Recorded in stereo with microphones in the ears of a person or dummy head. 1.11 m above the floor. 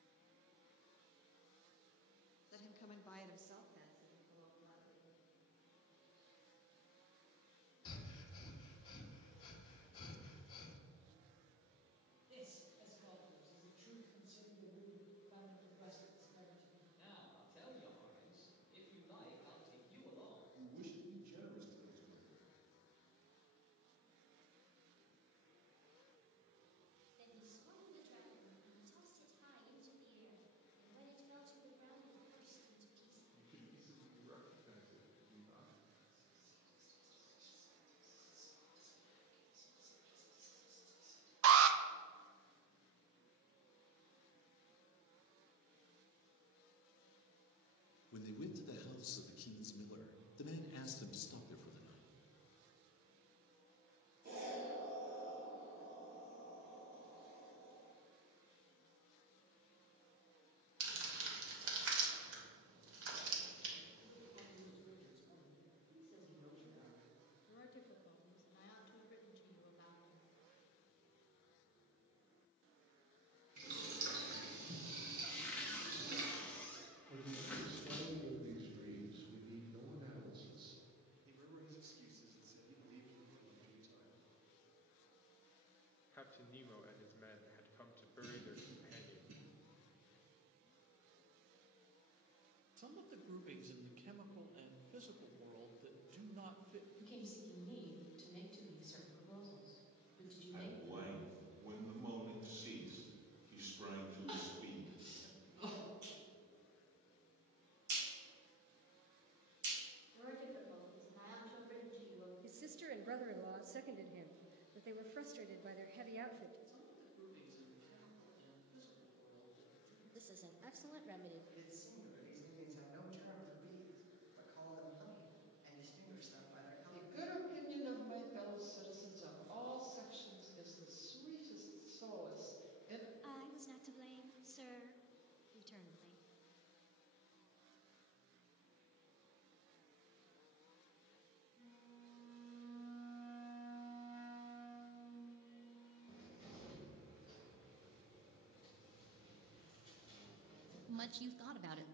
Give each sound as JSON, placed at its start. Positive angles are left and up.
{"t": 2.5, "sound": "a woman speaking", "side_deg": 50, "distance_m": 1.0}
{"t": 7.8, "sound": "breathing", "side_deg": 30, "distance_m": 1.4}
{"t": 12.3, "sound": "a man speaking", "side_deg": -35, "distance_m": 4.0}
{"t": 17.0, "sound": "a man speaking", "side_deg": -5, "distance_m": 3.5}
{"t": 20.5, "sound": "a man speaking", "side_deg": -50, "distance_m": 1.5}
{"t": 27.2, "sound": "a woman speaking", "side_deg": -70, "distance_m": 2.5}
{"t": 33.3, "sound": "a man speaking", "side_deg": -20, "distance_m": 1.1}
{"t": 36.1, "sound": "whispering", "side_deg": -70, "distance_m": 3.5}
{"t": 41.4, "sound": "an alarm", "side_deg": -80, "distance_m": 0.7}
{"t": 48.1, "sound": "a man speaking", "side_deg": 75, "distance_m": 0.9}
{"t": 54.2, "sound": "an explosion", "side_deg": -50, "distance_m": 3.0}
{"t": 60.8, "sound": "crumpling", "side_deg": -75, "distance_m": 2.5}
{"t": 64.0, "sound": "a man speaking", "side_deg": -35, "distance_m": 2.5}
{"t": 67.5, "sound": "a woman speaking", "side_deg": 55, "distance_m": 1.3}
{"t": 73.6, "sound": "boiling", "side_deg": -55, "distance_m": 4.0}
{"t": 75.2, "sound": "a cupboard door", "side_deg": 10, "distance_m": 1.1}
{"t": 77.1, "sound": "a man speaking", "side_deg": -25, "distance_m": 1.6}
{"t": 81.2, "sound": "a man speaking", "side_deg": -70, "distance_m": 2.5}
{"t": 86.1, "sound": "a man speaking", "side_deg": 10, "distance_m": 0.9}
{"t": 88.2, "sound": "a cough", "side_deg": -75, "distance_m": 1.8}
{"t": 92.8, "sound": "a man speaking", "side_deg": -40, "distance_m": 0.8}
{"t": 97.0, "sound": "a woman speaking", "side_deg": 5, "distance_m": 2.5}
{"t": 100.5, "sound": "a man speaking", "side_deg": -30, "distance_m": 1.7}
{"t": 104.3, "sound": "crying", "side_deg": -25, "distance_m": 1.9}
{"t": 106.0, "sound": "a clap", "side_deg": -60, "distance_m": 3.5}
{"t": 110.1, "sound": "a woman speaking", "side_deg": -65, "distance_m": 3.0}
{"t": 112.4, "sound": "a woman speaking", "side_deg": -55, "distance_m": 0.6}
{"t": 116.7, "sound": "a man speaking", "side_deg": -65, "distance_m": 3.0}
{"t": 120.1, "sound": "a woman speaking", "side_deg": -15, "distance_m": 0.6}
{"t": 121.5, "sound": "a man speaking", "side_deg": -85, "distance_m": 3.5}
{"t": 126.9, "sound": "a woman speaking", "side_deg": -40, "distance_m": 1.8}
{"t": 133.2, "sound": "a woman speaking", "side_deg": 0, "distance_m": 0.5}
{"t": 141.6, "sound": "a flute", "side_deg": -10, "distance_m": 2.0}
{"t": 146.1, "sound": "a cupboard door", "side_deg": -25, "distance_m": 2.5}
{"t": 150.9, "sound": "a woman speaking", "side_deg": -65, "distance_m": 0.5}